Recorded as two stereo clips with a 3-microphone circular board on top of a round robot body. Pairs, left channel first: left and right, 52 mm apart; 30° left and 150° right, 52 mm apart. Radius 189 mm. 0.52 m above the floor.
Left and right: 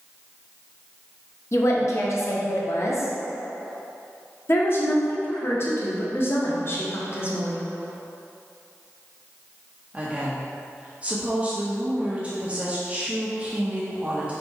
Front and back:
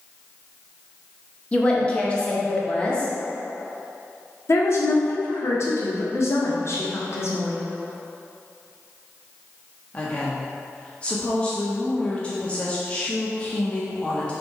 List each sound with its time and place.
1.5 s a woman speaking: 95° left, 1.8 m
4.5 s a woman speaking: 55° left, 1.8 m
9.9 s a woman speaking: 30° right, 1.5 m